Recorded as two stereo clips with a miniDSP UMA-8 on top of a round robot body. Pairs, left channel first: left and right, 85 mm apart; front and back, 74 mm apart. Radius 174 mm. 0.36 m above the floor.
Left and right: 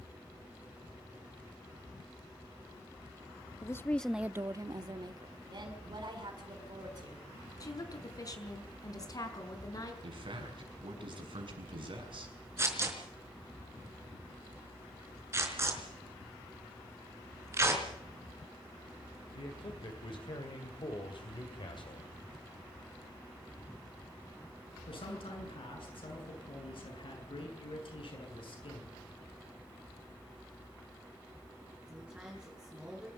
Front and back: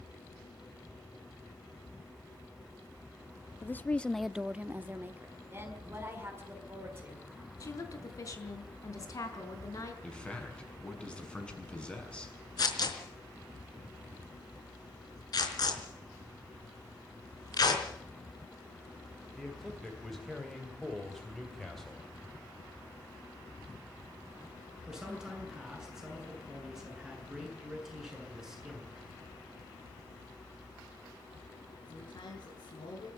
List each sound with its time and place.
3.6 s a woman speaking: 50° left, 1.0 m; by 5.4 s 120° right, 1.9 m
5.5 s a woman speaking: 125° right, 6 m
7.6 s a woman speaking: 45° left, 4.5 m
10.0 s a man speaking: 75° right, 6.5 m
12.6 s tearing paper: 30° right, 4.5 m
19.3 s a man speaking: 85° left, 3.5 m
24.9 s a man speaking: 95° left, 8 m
31.9 s a woman speaking: 15° right, 6 m